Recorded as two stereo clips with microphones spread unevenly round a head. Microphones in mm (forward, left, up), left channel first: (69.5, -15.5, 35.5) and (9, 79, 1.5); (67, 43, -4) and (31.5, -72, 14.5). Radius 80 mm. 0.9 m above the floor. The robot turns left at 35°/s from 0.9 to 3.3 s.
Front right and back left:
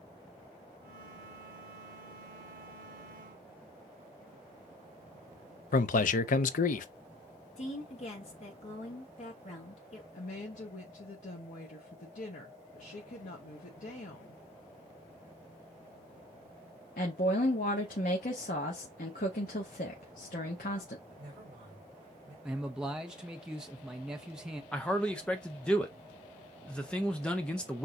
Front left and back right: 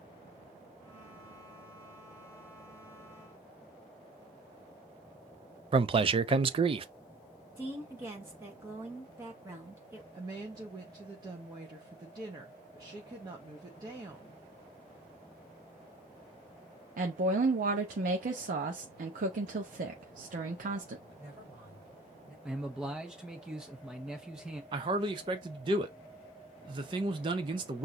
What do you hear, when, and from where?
5.7 s a man speaking: 65° right, 0.5 m
7.6 s a woman speaking: 35° right, 1.2 m
10.1 s a woman speaking: 50° right, 1.0 m
17.0 s a woman speaking: 95° right, 0.8 m
21.1 s a woman speaking: 165° left, 3.5 m
22.4 s a man speaking: 155° left, 0.5 m
24.7 s a man speaking: 155° right, 0.6 m